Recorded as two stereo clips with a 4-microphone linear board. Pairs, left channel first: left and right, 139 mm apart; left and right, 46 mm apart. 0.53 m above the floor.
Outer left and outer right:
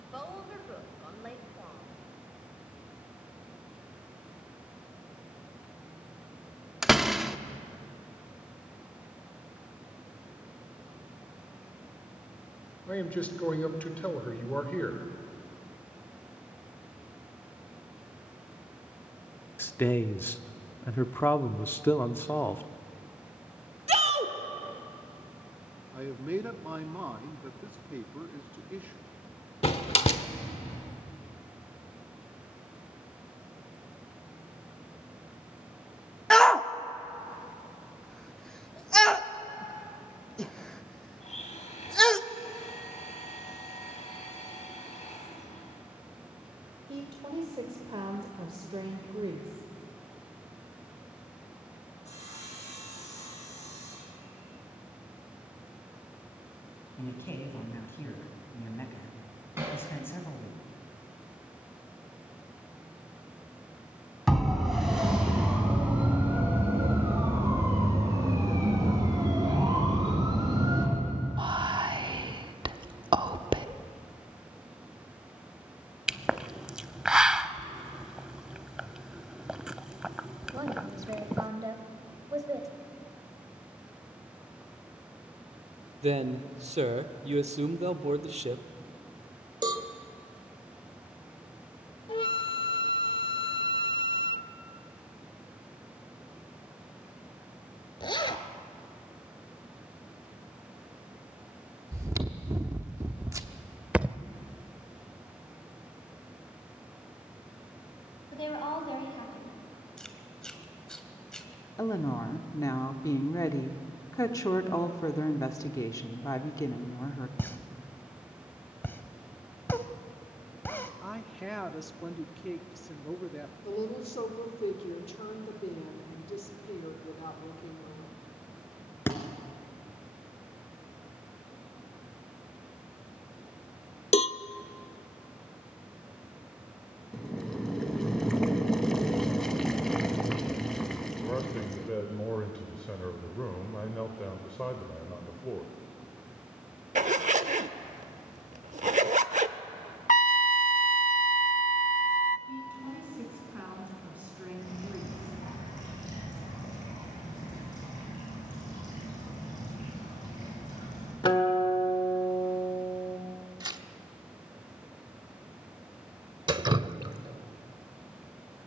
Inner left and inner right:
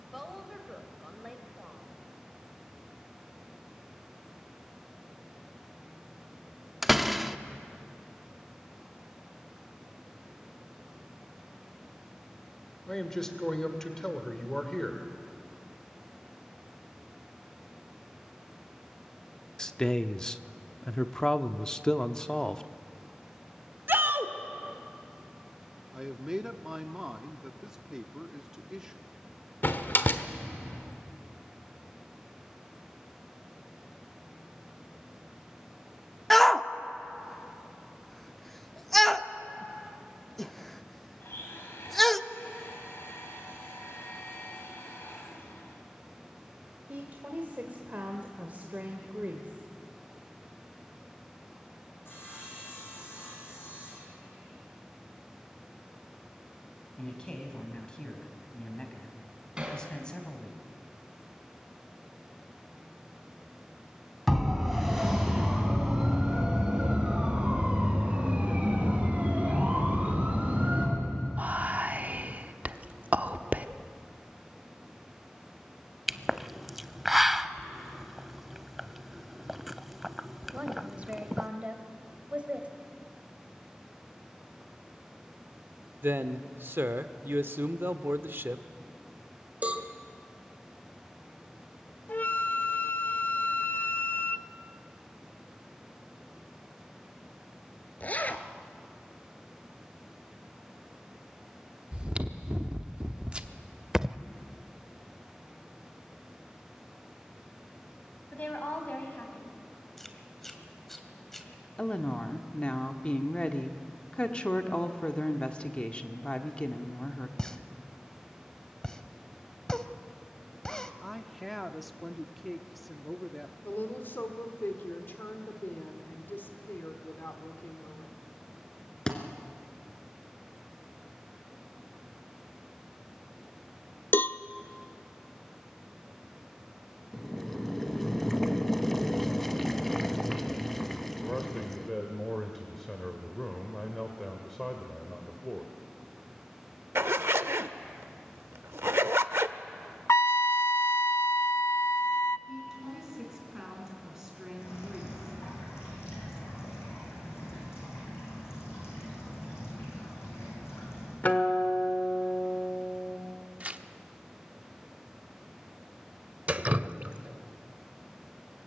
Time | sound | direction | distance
0.1 | a woman speaking | centre (ahead or behind) | 2.5 m
6.8 | a door slam | 5° right (ahead or behind) | 0.7 m
12.9 | a man speaking | 10° left (ahead or behind) | 1.8 m
19.6 | a man speaking | 15° left (ahead or behind) | 0.7 m
23.9 | a shout | 55° right (ahead or behind) | 1.5 m
25.9 | a man speaking | 15° right (ahead or behind) | 0.7 m
29.6 | a door slam | 50° left (ahead or behind) | 1.2 m
36.3 | a shout | 5° left (ahead or behind) | 0.7 m
41.2 | a blender | 60° left (ahead or behind) | 3.5 m
46.9 | a woman speaking | 40° right (ahead or behind) | 1.7 m
52.0 | sawing | 55° left (ahead or behind) | 7.5 m
57.0 | a man speaking | 20° left (ahead or behind) | 3 m
59.6 | hammering | 20° right (ahead or behind) | 5 m
64.3 | a siren | centre (ahead or behind) | 4 m
71.4 | whispering | 40° right (ahead or behind) | 0.9 m
76.1 | a pop | 5° right (ahead or behind) | 0.6 m
80.5 | a woman speaking | 30° right (ahead or behind) | 2 m
86.0 | a man speaking | 55° right (ahead or behind) | 1.0 m
89.6 | a cowbell | 30° right (ahead or behind) | 1.6 m
92.1 | a flute | 40° left (ahead or behind) | 0.5 m
98.0 | a zipper | 35° left (ahead or behind) | 1.2 m
101.9 | chewing | 25° right (ahead or behind) | 0.9 m
103.9 | a thud | 10° right (ahead or behind) | 0.5 m
108.3 | a woman speaking | 40° left (ahead or behind) | 3.5 m
110.0 | chewing | 5° left (ahead or behind) | 1.8 m
111.8 | a woman speaking | 25° left (ahead or behind) | 1.3 m
117.4 | a pop | 15° left (ahead or behind) | 1.0 m
121.0 | a woman speaking | centre (ahead or behind) | 0.8 m
123.6 | a woman speaking | 50° left (ahead or behind) | 1.7 m
129.1 | a thud | 15° left (ahead or behind) | 2.5 m
134.1 | a cowbell | 50° left (ahead or behind) | 0.5 m
137.1 | boiling | 5° left (ahead or behind) | 1.0 m
141.2 | a man speaking | 5° left (ahead or behind) | 1.6 m
146.9 | a zipper | 70° right (ahead or behind) | 0.6 m
150.1 | a trumpet | 75° left (ahead or behind) | 0.5 m
152.5 | a woman speaking | 10° right (ahead or behind) | 6.5 m
154.6 | dripping | 70° left (ahead or behind) | 7.5 m
161.2 | a guitar | 35° left (ahead or behind) | 1.8 m
163.6 | tearing paper | 30° right (ahead or behind) | 0.8 m
166.5 | dripping | 35° right (ahead or behind) | 0.6 m